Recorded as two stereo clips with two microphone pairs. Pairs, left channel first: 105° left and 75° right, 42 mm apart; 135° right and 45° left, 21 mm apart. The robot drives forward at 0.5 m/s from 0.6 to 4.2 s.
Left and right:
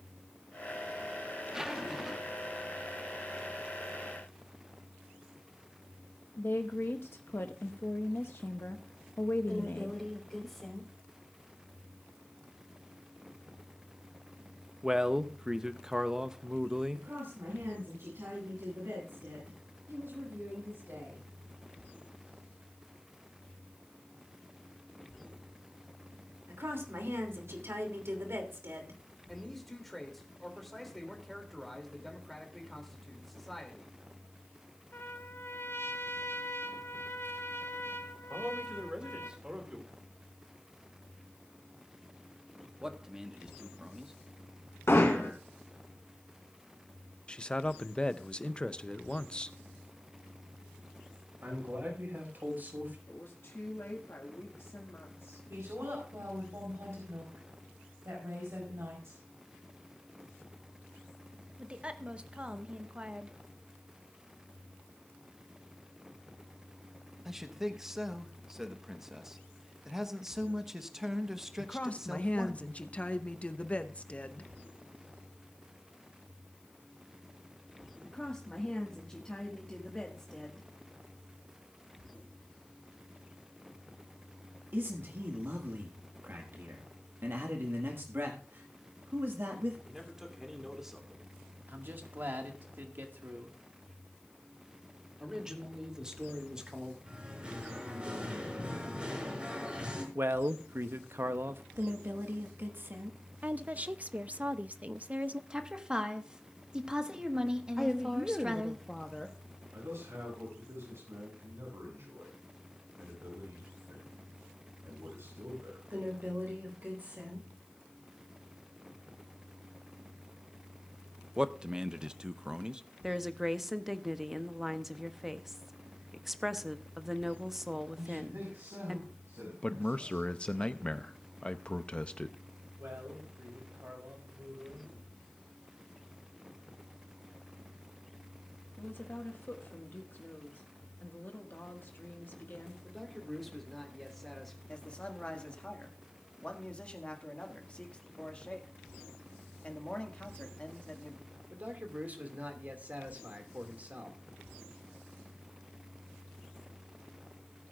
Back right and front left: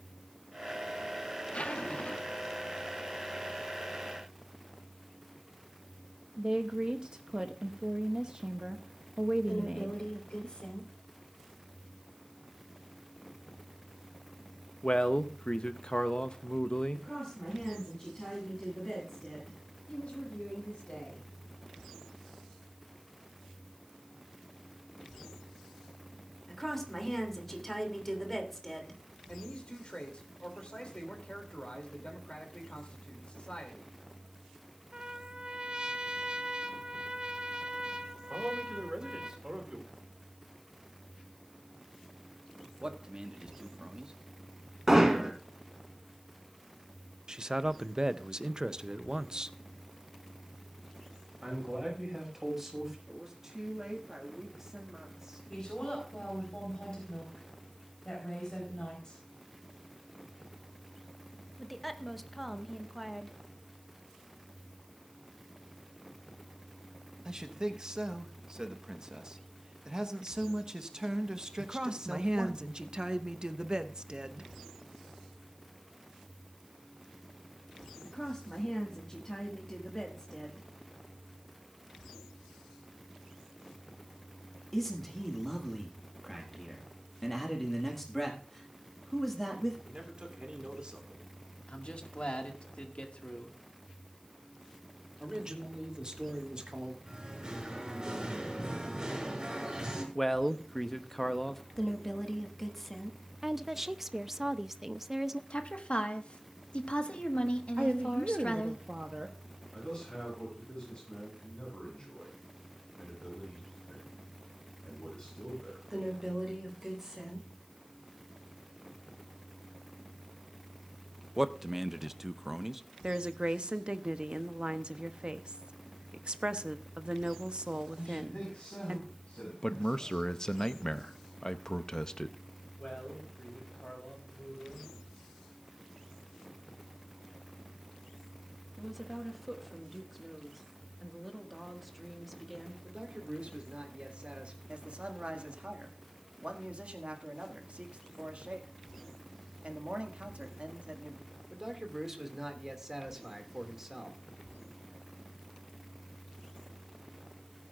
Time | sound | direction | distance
1.5 | a zipper | 150° right | 0.8 m
6.4 | a woman speaking | 85° left | 0.8 m
9.5 | a woman speaking | 170° right | 3.5 m
14.8 | a man speaking | 145° right | 0.8 m
16.9 | a woman speaking | 80° right | 7.5 m
19.9 | a woman speaking | 100° right | 8 m
26.5 | a woman speaking | 60° right | 3 m
29.3 | a man speaking | 170° right | 3 m
34.9 | a trumpet | 90° left | 1.4 m
38.3 | a man speaking | 10° right | 2.5 m
42.8 | a man speaking | straight ahead | 1.5 m
44.9 | hammering | 115° left | 2.5 m
47.3 | a man speaking | 55° left | 0.6 m
51.4 | a man speaking | 30° right | 5.5 m
53.1 | a woman speaking | 110° left | 1.8 m
55.5 | a woman speaking | 75° right | 4 m
61.6 | a woman speaking | 55° right | 0.9 m
67.2 | a man speaking | straight ahead | 1.1 m
71.6 | a woman speaking | 60° left | 0.9 m
78.0 | a woman speaking | 175° left | 1.5 m
84.7 | a man speaking | 55° right | 1.7 m
89.9 | a man speaking | 5° left | 3 m
91.7 | a man speaking | 110° right | 1.9 m
95.2 | a man speaking | 5° right | 2.5 m
97.0 | singing | 10° right | 4.5 m
100.2 | a man speaking | 55° right | 0.7 m
101.8 | a woman speaking | 55° right | 1.5 m
103.4 | a woman speaking | 30° right | 0.6 m
105.5 | a woman speaking | 145° right | 1.4 m
107.8 | a woman speaking | 20° left | 1.0 m
109.7 | a man speaking | 85° right | 8.5 m
115.9 | a woman speaking | 40° right | 4.5 m
121.4 | a man speaking | 20° right | 0.6 m
123.0 | a woman speaking | 5° left | 0.8 m
128.0 | a man speaking | 90° right | 5.5 m
129.6 | a man speaking | 165° left | 0.5 m
132.8 | a man speaking | 105° right | 5.5 m
138.8 | a woman speaking | 130° left | 1.6 m
142.8 | a man speaking | 20° left | 3 m
144.7 | a man speaking | 45° left | 1.8 m
151.5 | a man speaking | 25° right | 2.5 m